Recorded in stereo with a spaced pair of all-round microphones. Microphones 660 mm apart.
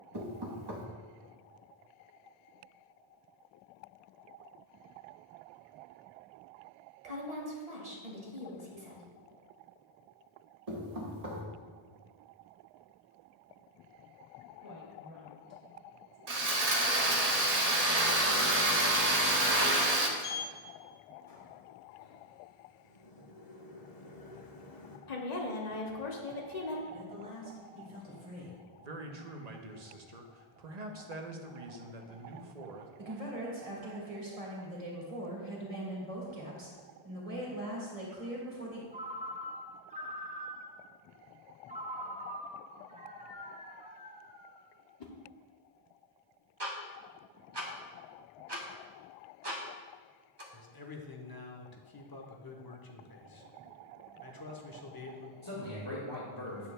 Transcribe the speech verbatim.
Cut a man's flesh and it heals, he said. Henrietta and I, of course, knew that female... At the last, he felt afraid. Very true, my dear sister. Perhaps that is the reason that the New Forest... The Confederates, after the fierce fighting of the day before, had abandoned both gaps, and the way at last lay clear before the... There's everything now to keep up a good marching pace. I trust we shall be able... Suddenly a great white bird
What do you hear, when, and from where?
0.1 s knocking: 35° right (ahead or behind), 1.0 m
7.0 s a woman speaking: 65° right (ahead or behind), 1.8 m
10.7 s knocking: 65° right (ahead or behind), 1.3 m
14.6 s a woman speaking: 25° right (ahead or behind), 2.5 m
16.3 s sawing: 65° right (ahead or behind), 0.9 m
20.2 s a sliding door: 65° left (ahead or behind), 1.0 m
25.1 s a woman speaking: 85° left, 1.2 m
26.9 s a man speaking: 15° right (ahead or behind), 2.5 m
28.8 s a man speaking: 75° right (ahead or behind), 0.9 m
33.0 s a woman speaking: 60° right (ahead or behind), 1.9 m
38.9 s a ringtone: 10° right (ahead or behind), 0.6 m
45.0 s a whoosh: 45° left (ahead or behind), 0.7 m
46.6 s ticking: 40° right (ahead or behind), 1.0 m
50.5 s a man speaking: 35° left (ahead or behind), 0.8 m
55.4 s a man speaking: 40° left (ahead or behind), 1.7 m